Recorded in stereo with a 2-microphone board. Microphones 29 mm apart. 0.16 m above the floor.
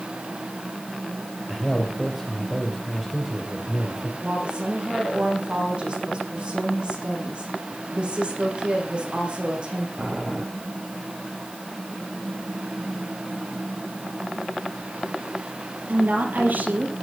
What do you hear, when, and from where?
1.5 s a man speaking: centre (ahead or behind), 4 m
4.2 s a woman speaking: 35° right (ahead or behind), 8 m
10.0 s boiling: 20° right (ahead or behind), 3.5 m
15.9 s a woman speaking: 75° right (ahead or behind), 4 m